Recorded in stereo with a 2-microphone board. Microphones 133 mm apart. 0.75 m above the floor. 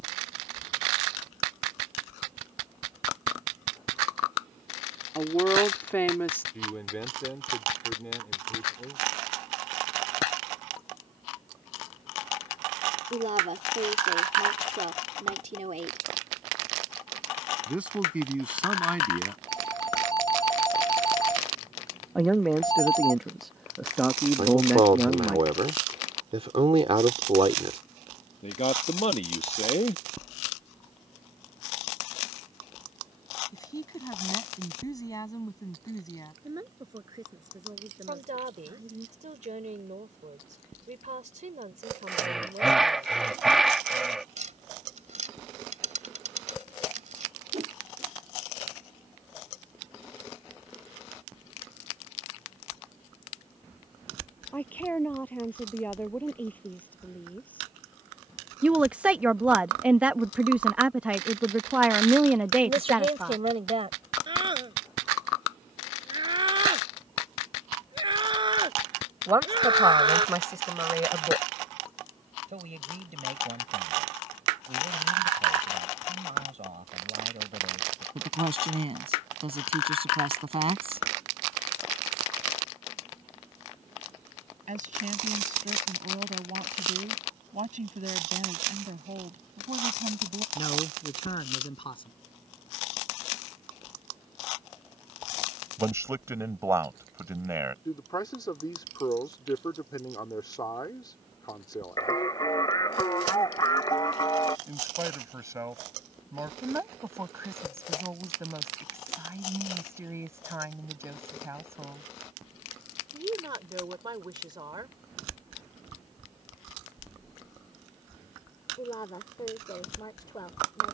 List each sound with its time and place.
5.2 s a woman speaking: 15° left (ahead or behind)
6.5 s a man speaking: 10° left (ahead or behind)
13.1 s a woman speaking: 65° right (ahead or behind)
17.7 s a man speaking: 10° right (ahead or behind)
19.5 s a phone ringing: 30° left (ahead or behind)
22.1 s a man speaking: centre (ahead or behind)
24.4 s a man speaking: 50° right (ahead or behind)
28.4 s a man speaking: 55° left (ahead or behind)
33.5 s a woman speaking: 30° left (ahead or behind)
36.4 s a woman speaking: 30° right (ahead or behind)
38.1 s a woman speaking: 75° right (ahead or behind)
42.1 s breathing: centre (ahead or behind)
44.4 s tapping: 75° right (ahead or behind)
47.5 s a whoosh: 60° right (ahead or behind)
54.5 s a woman speaking: 10° left (ahead or behind)
58.6 s a woman speaking: 10° right (ahead or behind)
62.6 s a woman speaking: 50° right (ahead or behind)
64.3 s a scream: 40° right (ahead or behind)
69.3 s a woman speaking: 25° right (ahead or behind)
72.5 s a man speaking: 70° right (ahead or behind)
78.2 s a woman speaking: 50° right (ahead or behind)
84.7 s a woman speaking: 80° right
90.5 s a man speaking: 45° left (ahead or behind)
95.8 s a man speaking: 20° right (ahead or behind)
97.8 s a man speaking: 30° left (ahead or behind)
102.0 s singing: 35° left (ahead or behind)
104.7 s a man speaking: 25° right (ahead or behind)
106.6 s a woman speaking: 20° right (ahead or behind)
113.1 s a woman speaking: 35° right (ahead or behind)
118.8 s a woman speaking: 35° left (ahead or behind)